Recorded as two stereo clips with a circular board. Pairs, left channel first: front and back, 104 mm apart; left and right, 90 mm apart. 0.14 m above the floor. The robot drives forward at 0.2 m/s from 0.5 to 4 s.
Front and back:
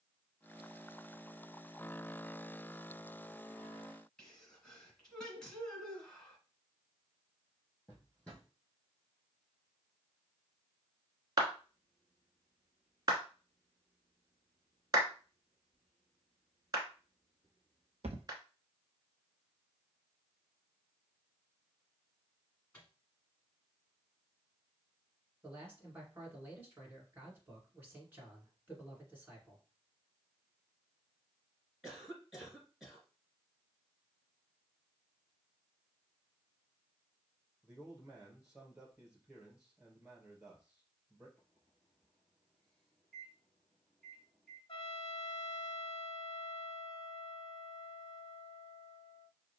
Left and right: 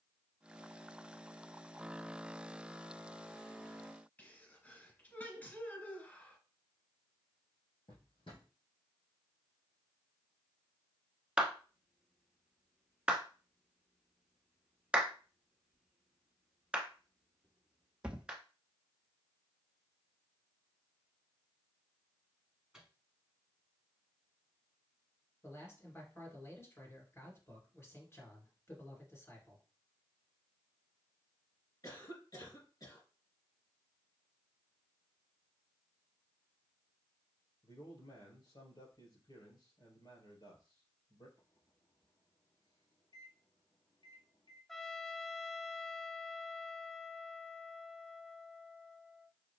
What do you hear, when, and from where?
4.2 s a sneeze: 70° left, 1.2 m
7.9 s a drawer: 85° left, 2.5 m
11.4 s a clap: 160° right, 1.1 m
18.0 s a thud: 165° right, 0.6 m
22.7 s a microwave: 25° right, 1.2 m
25.4 s a man speaking: 125° left, 2.0 m
31.8 s a cough: 95° left, 2 m
37.6 s a man speaking: 110° left, 3 m
41.4 s a microwave: 90° left, 2.5 m
44.7 s a trumpet: 5° left, 0.5 m